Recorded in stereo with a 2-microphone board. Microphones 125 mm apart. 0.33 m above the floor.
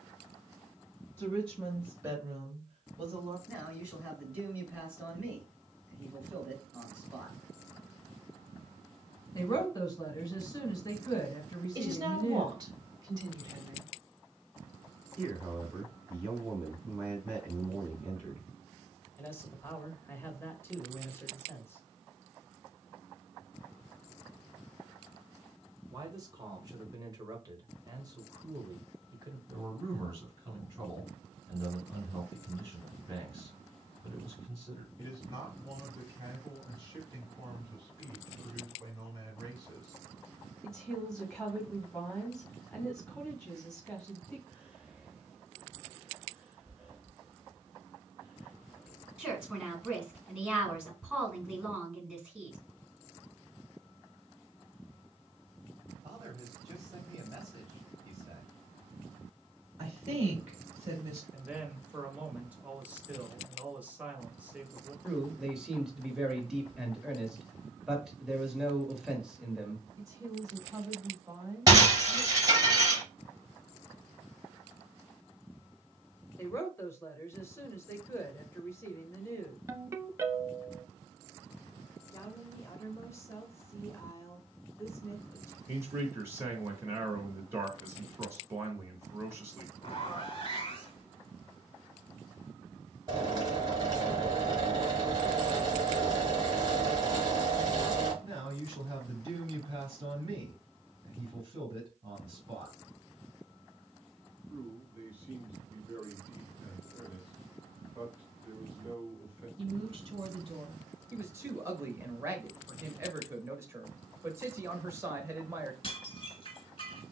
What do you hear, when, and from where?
1.2 s a woman speaking: 15° left (ahead or behind), 1.4 m; by 3.4 s 45° right (ahead or behind), 1.9 m
3.5 s a man speaking: 10° right (ahead or behind), 2 m
9.3 s a woman speaking: 30° left (ahead or behind), 1.4 m
11.8 s a woman speaking: 35° right (ahead or behind), 1.3 m
15.2 s a man speaking: 20° right (ahead or behind), 2.5 m
19.2 s a man speaking: 20° left (ahead or behind), 1.0 m
25.9 s a man speaking: 30° right (ahead or behind), 1.1 m
29.5 s a man speaking: 30° right (ahead or behind), 2.5 m
35.0 s a man speaking: 30° right (ahead or behind), 2.5 m
40.6 s a woman speaking: 5° left (ahead or behind), 1.7 m
44.5 s whispering: 10° right (ahead or behind), 1.1 m
49.2 s a woman speaking: 5° right (ahead or behind), 2.5 m
56.0 s a man speaking: 25° right (ahead or behind), 2 m
59.8 s a woman speaking: 20° right (ahead or behind), 1.8 m
61.3 s a man speaking: 15° right (ahead or behind), 0.9 m
65.0 s a man speaking: 5° right (ahead or behind), 1.1 m
70.0 s a woman speaking: 30° right (ahead or behind), 1.3 m
71.7 s breaking glass: 30° right (ahead or behind), 2.5 m
76.4 s a woman speaking: 20° left (ahead or behind), 1.0 m
79.7 s a ringtone: 25° right (ahead or behind), 0.5 m
82.1 s a woman speaking: 20° left (ahead or behind), 0.8 m
85.7 s a man speaking: 20° right (ahead or behind), 0.9 m
89.8 s a zipper: 45° left (ahead or behind), 1.0 m
93.1 s a drill: 30° right (ahead or behind), 2.5 m
98.2 s a man speaking: 35° right (ahead or behind), 2.0 m
104.5 s a man speaking: 15° right (ahead or behind), 2.5 m
109.6 s a woman speaking: 40° right (ahead or behind), 1.6 m
111.1 s a man speaking: 20° right (ahead or behind), 0.9 m
115.8 s dishes clattering: 45° left (ahead or behind), 1.6 m